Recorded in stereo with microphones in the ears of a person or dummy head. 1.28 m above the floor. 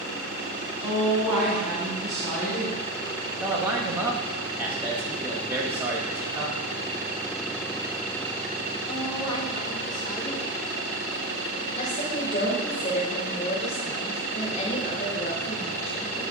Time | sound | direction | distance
0.8 | a woman speaking | 20° right (ahead or behind) | 3 m
3.4 | a man speaking | 10° right (ahead or behind) | 1.6 m
8.9 | a woman speaking | 25° left (ahead or behind) | 2.0 m
11.8 | a woman speaking | 35° left (ahead or behind) | 2.5 m